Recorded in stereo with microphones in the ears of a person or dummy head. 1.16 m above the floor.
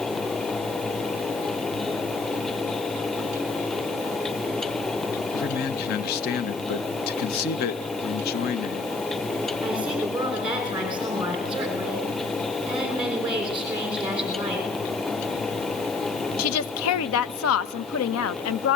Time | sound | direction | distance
5.3 | a man speaking | 50° left (ahead or behind) | 1.1 m
9.6 | a woman speaking | 5° right (ahead or behind) | 3.5 m
16.4 | a woman speaking | 70° left (ahead or behind) | 0.9 m